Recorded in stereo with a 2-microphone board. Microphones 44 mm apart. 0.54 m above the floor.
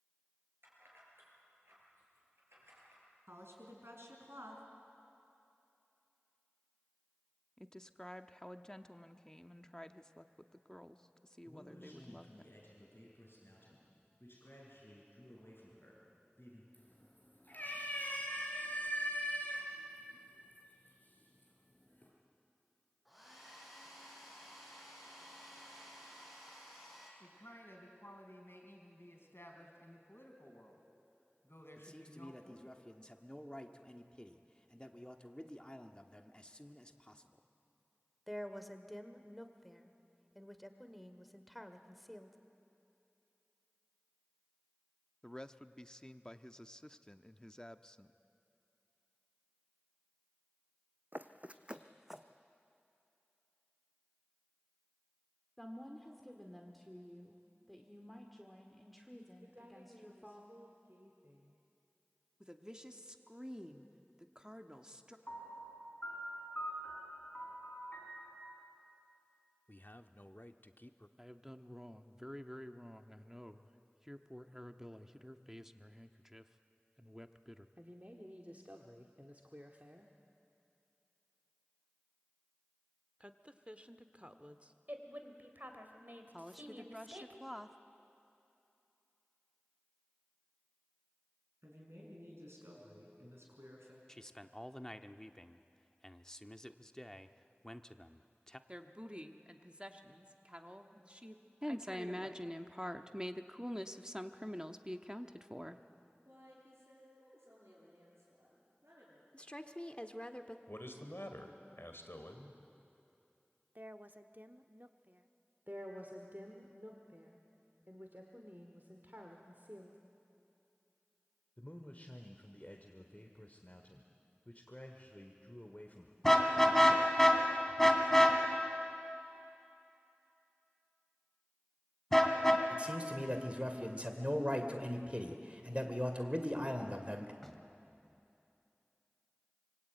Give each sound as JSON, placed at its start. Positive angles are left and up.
{"t": 0.6, "sound": "keys jangling", "side_deg": -65, "distance_m": 6.0}
{"t": 3.3, "sound": "a woman speaking", "side_deg": -75, "distance_m": 5.0}
{"t": 7.6, "sound": "a woman speaking", "side_deg": 15, "distance_m": 0.8}
{"t": 11.4, "sound": "a man speaking", "side_deg": 60, "distance_m": 8.5}
{"t": 16.7, "sound": "a cat meowing", "side_deg": 40, "distance_m": 5.5}
{"t": 23.1, "sound": "a hair dryer", "side_deg": -5, "distance_m": 6.0}
{"t": 27.2, "sound": "a man speaking", "side_deg": 70, "distance_m": 4.0}
{"t": 31.8, "sound": "a man speaking", "side_deg": 20, "distance_m": 1.3}
{"t": 38.3, "sound": "a woman speaking", "side_deg": 0, "distance_m": 1.7}
{"t": 45.2, "sound": "a man speaking", "side_deg": 20, "distance_m": 0.6}
{"t": 51.1, "sound": "footsteps", "side_deg": -45, "distance_m": 1.1}
{"t": 55.6, "sound": "a woman speaking", "side_deg": 5, "distance_m": 1.7}
{"t": 59.4, "sound": "a woman speaking", "side_deg": -60, "distance_m": 2.0}
{"t": 62.4, "sound": "a woman speaking", "side_deg": -20, "distance_m": 1.1}
{"t": 65.3, "sound": "a piano", "side_deg": 45, "distance_m": 5.5}
{"t": 69.7, "sound": "a man speaking", "side_deg": 50, "distance_m": 1.0}
{"t": 71.2, "sound": "a man speaking", "side_deg": -10, "distance_m": 0.9}
{"t": 77.8, "sound": "a man speaking", "side_deg": -40, "distance_m": 1.4}
{"t": 83.2, "sound": "a woman speaking", "side_deg": -30, "distance_m": 1.1}
{"t": 84.9, "sound": "a woman speaking", "side_deg": -45, "distance_m": 2.5}
{"t": 86.3, "sound": "a woman speaking", "side_deg": -5, "distance_m": 0.8}
{"t": 91.6, "sound": "a man speaking", "side_deg": -80, "distance_m": 6.0}
{"t": 94.1, "sound": "a man speaking", "side_deg": 15, "distance_m": 0.8}
{"t": 98.7, "sound": "a woman speaking", "side_deg": -25, "distance_m": 1.3}
{"t": 101.6, "sound": "a woman speaking", "side_deg": -20, "distance_m": 0.9}
{"t": 106.2, "sound": "a woman speaking", "side_deg": -85, "distance_m": 9.5}
{"t": 109.3, "sound": "a woman speaking", "side_deg": 25, "distance_m": 1.2}
{"t": 110.7, "sound": "a man speaking", "side_deg": 65, "distance_m": 2.5}
{"t": 113.8, "sound": "a woman speaking", "side_deg": -45, "distance_m": 1.0}
{"t": 115.7, "sound": "a woman speaking", "side_deg": -50, "distance_m": 1.8}
{"t": 121.6, "sound": "a man speaking", "side_deg": 40, "distance_m": 1.5}
{"t": 126.2, "sound": "a car horn", "side_deg": 10, "distance_m": 2.5}
{"t": 132.7, "sound": "a man speaking", "side_deg": -30, "distance_m": 1.9}
{"t": 137.4, "sound": "knocking", "side_deg": 10, "distance_m": 2.0}